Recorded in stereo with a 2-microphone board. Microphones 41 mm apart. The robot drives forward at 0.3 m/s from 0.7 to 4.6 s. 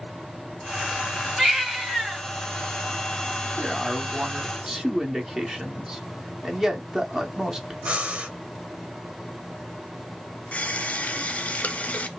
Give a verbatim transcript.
There are one or two indications, and yet the utmost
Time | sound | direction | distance
1.4 | a baby crying | centre (ahead or behind) | 0.8 m
3.6 | a man speaking | 10° right (ahead or behind) | 1.1 m
7.8 | breathing | 25° right (ahead or behind) | 1.9 m
10.5 | a running tap | 35° left (ahead or behind) | 0.6 m